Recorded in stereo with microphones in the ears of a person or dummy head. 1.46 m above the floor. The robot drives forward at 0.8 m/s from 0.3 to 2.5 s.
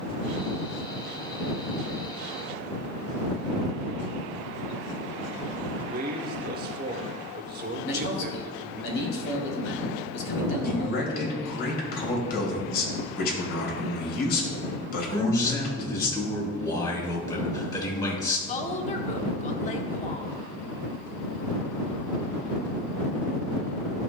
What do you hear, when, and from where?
5.8 s a man speaking: 55° right (ahead or behind), 0.9 m
7.8 s a man speaking: 75° left (ahead or behind), 2 m
10.6 s a man speaking: 65° left (ahead or behind), 3 m
15.1 s a man speaking: 30° left (ahead or behind), 3 m
18.5 s a woman speaking: 50° left (ahead or behind), 1.1 m